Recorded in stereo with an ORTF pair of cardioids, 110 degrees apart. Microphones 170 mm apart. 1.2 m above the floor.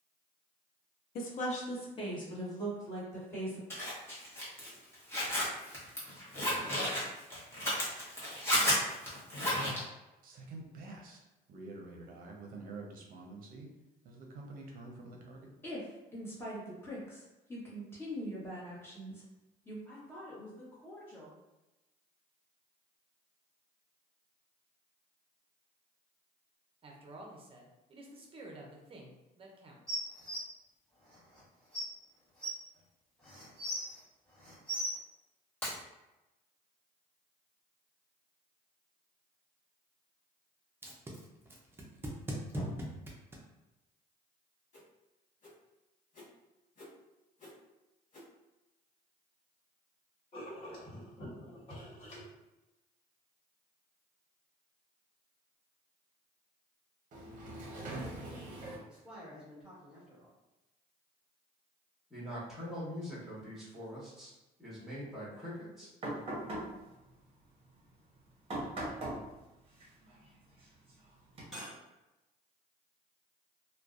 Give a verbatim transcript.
His fleshless face would have looked like the face of second best, reiterated I with an air of despondency as the company turned from the target. If, in spite of the pricks, you continue your bad actions, you... I thought it was the cordial. After all, he said, it is the spirit of the thing that counts. Has been talking after all. The nocturnal music of these forests is made by crickets.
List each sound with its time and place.
1.1 s a woman speaking: 65° left, 0.6 m; by 3.6 s 10° left, 1.8 m
3.7 s a zipper: 15° left, 1.1 m
10.2 s a man speaking: 60° right, 0.6 m
15.6 s a woman speaking: 15° left, 1.1 m
19.9 s a woman speaking: 10° left, 0.7 m
26.8 s a man speaking: 35° right, 0.6 m
29.9 s dishes clattering: 5° left, 1.1 m
35.6 s breaking glass: 10° left, 1.5 m
40.8 s tape being pulled: 15° right, 0.5 m
42.6 s a cupboard door: 40° left, 1.3 m
44.7 s a whoosh: 50° left, 1.3 m
50.3 s writing: 40° left, 1.3 m
57.1 s a sliding door: 50° right, 0.7 m
58.9 s a man speaking: 5° right, 1.4 m
62.1 s a man speaking: 5° right, 1.3 m
66.0 s knocking: 35° right, 0.9 m
71.5 s cutlery clinking: straight ahead, 1.2 m